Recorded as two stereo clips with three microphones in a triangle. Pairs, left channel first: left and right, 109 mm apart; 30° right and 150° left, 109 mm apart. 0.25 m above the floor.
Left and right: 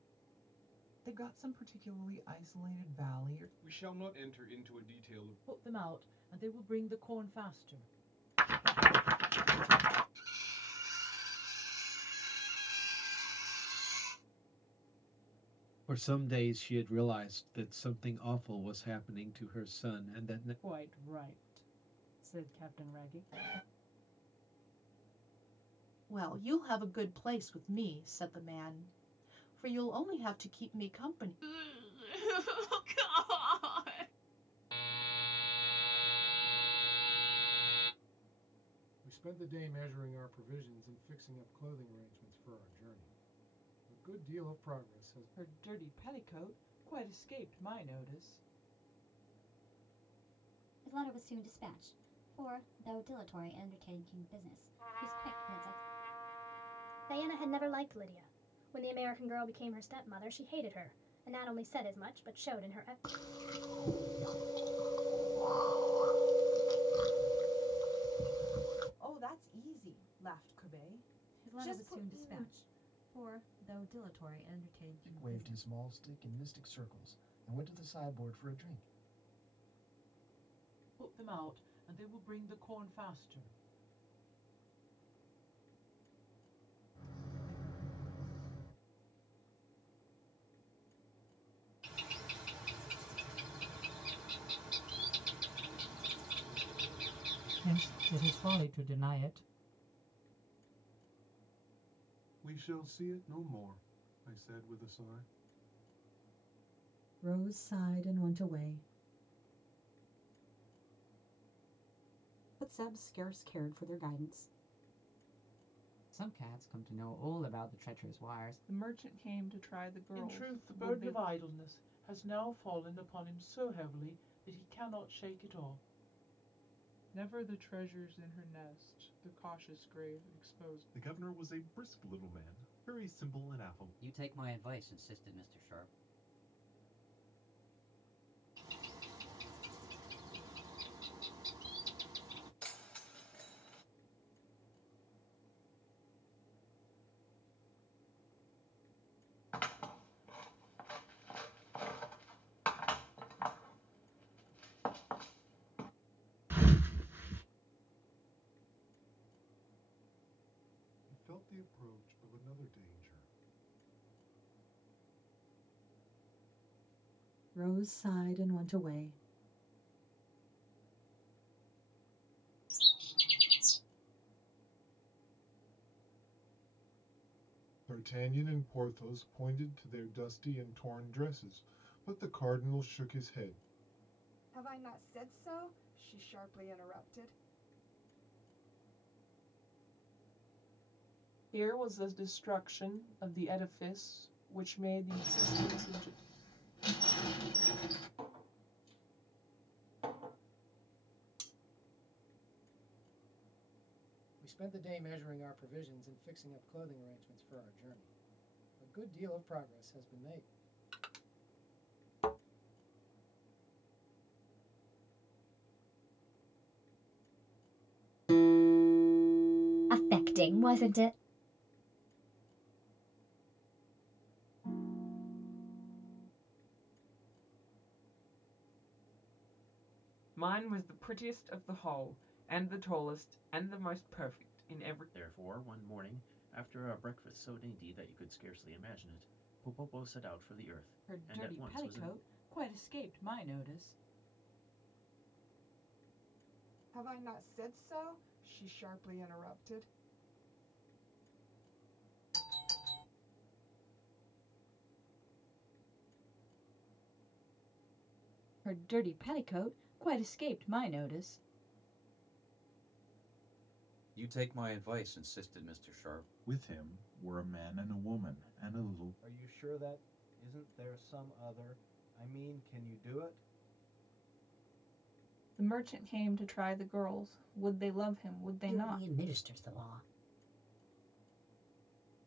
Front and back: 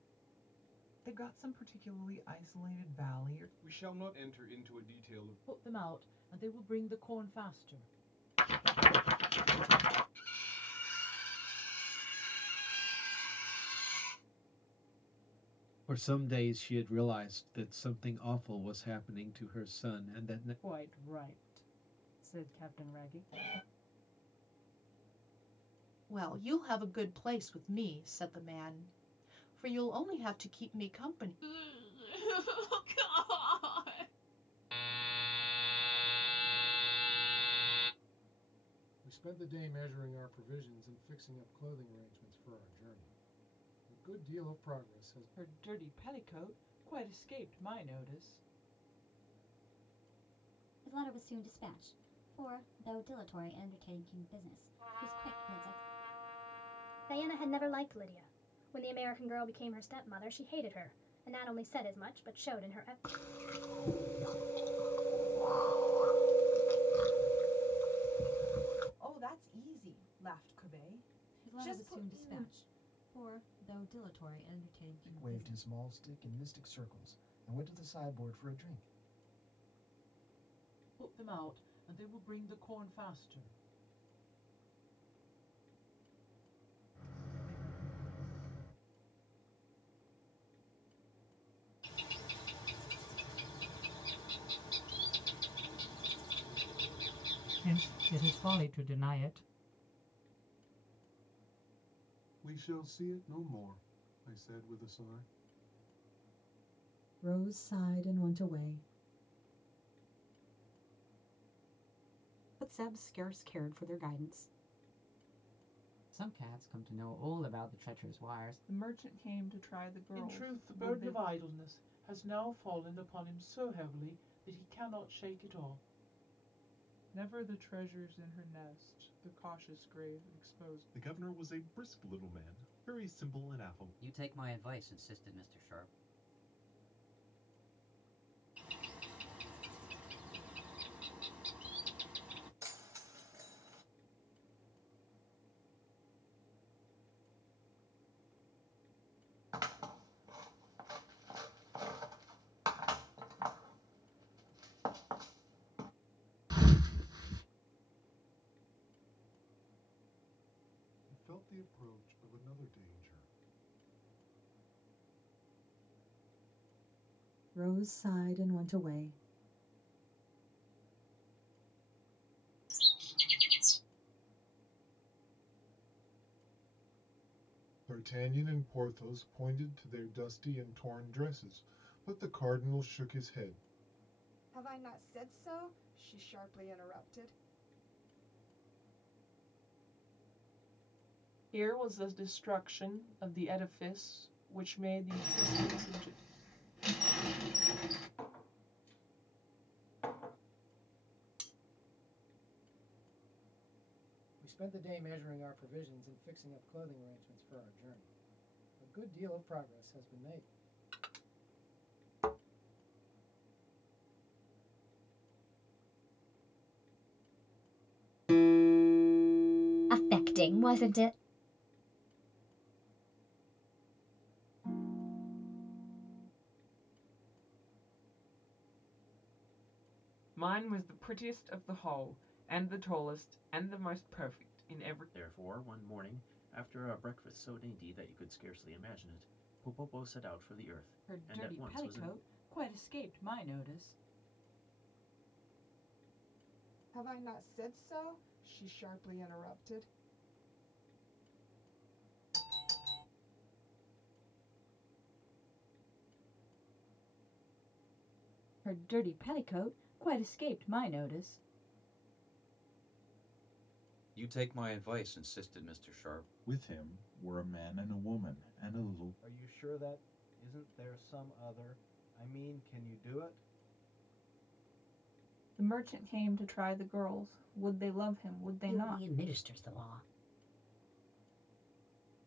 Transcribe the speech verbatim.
They got some particularly isolated valley. Or... We shall not enter into a detail of... Put them out, and they will bring the corn faster. For some days she had realized that something awful was happening to her son, and that... Quite right, said Captain Wragge. Well, you'll have a good place with me, said the man, for you'll only have to keep me company. Oh, God! We spent the day measuring our provisions and fixing up clothing arrangements for our journey. A good deal of progress has... Her dirty petticoat quite escaped my notice. His letter was soon dispatched, for, though dilatory in undertaking business, he was quick in its ex... Diana had never liked Lydia. When the American girl became her stepmother, she hated her, and not only said as much, but showed in her... Oh, that's easy, laughed Corbet. His letter was soon dispatched, for, though dilatory in undertaking business... He waved his small stick in mystic circles and went to the sideboard for a drink. Put them out, and they will bring the corn faster. Hence, it is folly to deny it. We shall see it no more, I said with a sigh. Rose sighed and went away. But Zeb scarce cared for their guidance. Some cats come to know all about the treacherous wires. The merchant came to try the girls. In truth, the burden of idleness has now fallen upon him so heavily that he cannot shake it off. Never the treasures in her nest, the cautious grave exposed. The governor was a brisk little man, very simple and affable. You take my advice, insisted Mister Sharp. The approach of another danger. Rose sighed and went away. D'Artagnan and Porthos pointed to their dusty and torn dresses, but the cardinal shook his head. Have I not said so? She sharply interrupted. Here was the destruction of the edifice which made the existence of... We spent the day measuring our provisions and fixing up clothing arrangements for our journey. A good deal of progress has been made. Affecting, wasn't it? Mine was the prettiest of the whole, and the tallest, and the most perfect in every... Therefore, one morning, after a breakfast so dainty that you could scarcely imagine it, Popopo set out for the earth. Her and dirty at once petticoat was in... quite escaped my notice. Have I not said so? She sharply interrupted. Her dirty petticoat quite escaped my notice. You take my advice, insisted Mister Sharp. With him were a man and a woman and a little... Are you sure that isn't there some other? I mean, can you do it? The merchant came to try the girls. Would they love him? Would they not? He only administers the law.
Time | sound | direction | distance
1.1 | a woman speaking | 80° right | 1.7 m
3.6 | a man speaking | 155° right | 1.2 m
5.5 | a woman speaking | 65° right | 1.0 m
8.4 | a rattle | 20° right | 0.7 m
10.2 | cutlery clinking | 85° right | 0.6 m
15.9 | a man speaking | 25° left | 1.0 m
20.6 | a woman speaking | 65° right | 1.2 m
23.3 | a cat meowing | 30° right | 1.7 m
26.1 | a woman speaking | 75° left | 1.3 m
31.4 | crying | 5° right | 1.0 m
34.7 | a buzzer | 60° left | 0.7 m
39.0 | a man speaking | 35° right | 2 m
45.4 | a woman speaking | 40° left | 1.9 m
50.9 | a woman speaking | 15° right | 1.8 m
54.8 | a trumpet | 150° left | 1.2 m
57.1 | a woman speaking | 70° right | 1.0 m
63.0 | chewing | 35° left | 0.6 m
69.0 | a woman speaking | 45° left | 1.8 m
71.5 | a woman speaking | 30° right | 2 m
75.0 | a man speaking | 20° left | 1.9 m
81.0 | a woman speaking | 20° right | 2 m
87.0 | a microwave | 45° left | 1.5 m
91.8 | a bird | 15° right | 1.9 m
97.6 | a man speaking | 125° right | 1.6 m
102.4 | a man speaking | 35° right | 1.5 m
107.2 | a woman speaking | 30° right | 1.2 m
112.6 | a woman speaking | 55° left | 1.6 m
116.1 | a man speaking | 135° left | 1.6 m
118.7 | a woman speaking | 15° left | 1.3 m
120.2 | a woman speaking | 120° left | 1.5 m
127.1 | a woman speaking | 160° right | 1.2 m
130.9 | a man speaking | 60° left | 1.8 m
134.0 | a man speaking | 140° right | 1.4 m
138.6 | a bird | 135° right | 0.9 m
142.6 | keys jangling | 150° left | 0.7 m
149.5 | scissors | 155° left | 0.8 m
156.5 | a thud | 160° right | 0.7 m
161.1 | a man speaking | 25° left | 1.8 m
167.6 | a woman speaking | 165° right | 1.1 m
172.7 | a bird | 65° left | 0.8 m
177.9 | a man speaking | 125° left | 1.6 m
184.5 | a woman speaking | 70° left | 1.5 m
191.5 | a woman speaking | 80° left | 1.1 m
195.1 | dishes clattering | 65° left | 1.3 m
198.2 | a clink | 105° right | 1.2 m
201.4 | cutlery clinking | 130° right | 1.3 m
204.4 | a man speaking | straight behind | 1.3 m
210.9 | crushing | 165° right | 1.1 m
212.2 | a thud | 90° left | 0.9 m
218.3 | a guitar | 70° left | 1.4 m
219.9 | a woman speaking | 95° right | 0.9 m
224.6 | a piano | 65° left | 1.3 m
230.4 | a woman speaking | 35° left | 1.4 m
235.1 | a man speaking | 35° left | 1.4 m
241.1 | a woman speaking | 30° left | 2 m
246.9 | a woman speaking | 45° right | 1.7 m
252.3 | a doorbell | 120° left | 1.8 m
258.6 | a woman speaking | 5° left | 1.0 m
264.2 | a man speaking | 110° right | 1.1 m
266.5 | a man speaking | 55° right | 1.5 m
269.2 | a man speaking | 70° right | 1.0 m
275.6 | a woman speaking | 170° right | 1.2 m
278.7 | a woman speaking | 90° right | 1.1 m